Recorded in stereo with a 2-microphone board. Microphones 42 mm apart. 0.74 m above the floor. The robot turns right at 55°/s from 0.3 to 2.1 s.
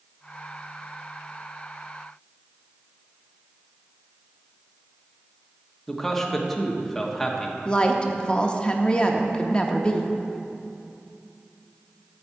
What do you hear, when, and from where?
5.9 s a man speaking: 5° left (ahead or behind), 1.1 m
7.7 s a woman speaking: 25° left (ahead or behind), 0.7 m